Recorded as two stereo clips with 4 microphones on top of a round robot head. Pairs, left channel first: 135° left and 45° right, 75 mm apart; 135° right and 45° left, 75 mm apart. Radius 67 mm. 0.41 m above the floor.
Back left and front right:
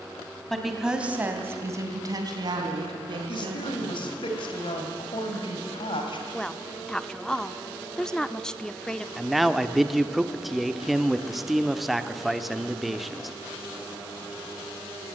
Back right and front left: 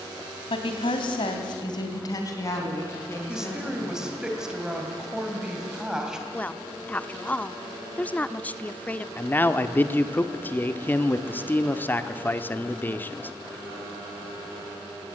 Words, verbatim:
But because sense is in potentiality to His things, theory was fixed around corned beef hash. Well, after all, there's not much to be afraid of. And now I bid you propitiate him with the steam of sacrifice and libations.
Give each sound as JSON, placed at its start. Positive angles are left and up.
{"t": 0.5, "sound": "a woman speaking", "azimuth_deg": -135, "distance_m": 3.0}
{"t": 3.3, "sound": "a woman speaking", "azimuth_deg": 130, "distance_m": 3.5}
{"t": 6.3, "sound": "a woman speaking", "azimuth_deg": -160, "distance_m": 0.8}
{"t": 9.2, "sound": "a man speaking", "azimuth_deg": -135, "distance_m": 1.0}